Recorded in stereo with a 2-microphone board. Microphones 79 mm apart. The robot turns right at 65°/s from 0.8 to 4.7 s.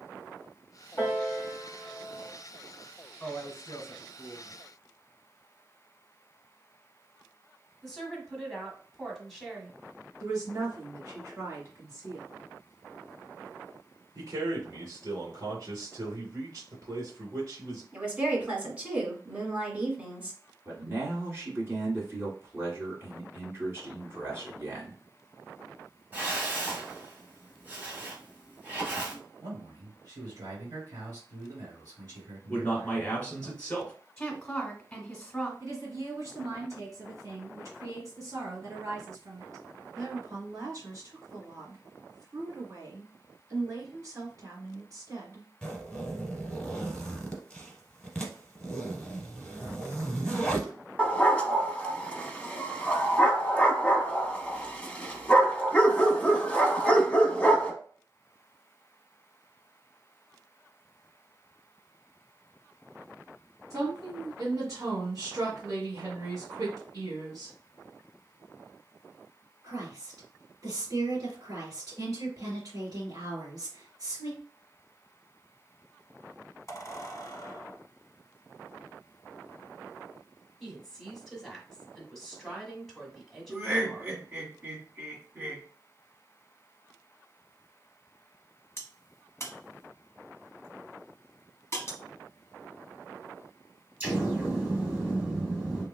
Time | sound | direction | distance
1.0 | a piano | 35° left (ahead or behind) | 1.8 m
3.2 | a man speaking | 55° left | 1.1 m
7.8 | a woman speaking | 5° left (ahead or behind) | 1.2 m
10.2 | a woman speaking | 40° right (ahead or behind) | 1.9 m
14.2 | a man speaking | 45° right (ahead or behind) | 2.5 m
17.9 | a woman speaking | 20° right (ahead or behind) | 1.4 m
20.6 | a man speaking | 35° right (ahead or behind) | 1.6 m
26.1 | a whoosh | 25° right (ahead or behind) | 1.5 m
29.4 | a man speaking | 55° right (ahead or behind) | 2.5 m
32.5 | a man speaking | 15° left (ahead or behind) | 1.2 m
34.2 | a woman speaking | 15° left (ahead or behind) | 1.3 m
35.6 | a woman speaking | 45° right (ahead or behind) | 1.8 m
39.9 | a woman speaking | 45° right (ahead or behind) | 1.9 m
45.6 | a zipper | 10° left (ahead or behind) | 1.0 m
51.0 | a dog barking | 20° left (ahead or behind) | 0.6 m
63.7 | a woman speaking | 45° right (ahead or behind) | 1.7 m
69.6 | a woman speaking | 45° right (ahead or behind) | 2 m
74.4 | a squeak | 45° left (ahead or behind) | 0.6 m
80.6 | a woman speaking | 5° left (ahead or behind) | 1.4 m
83.5 | laughter | 30° right (ahead or behind) | 1.6 m
88.8 | a crack | 35° left (ahead or behind) | 0.9 m
94.0 | an explosion | 15° right (ahead or behind) | 1.6 m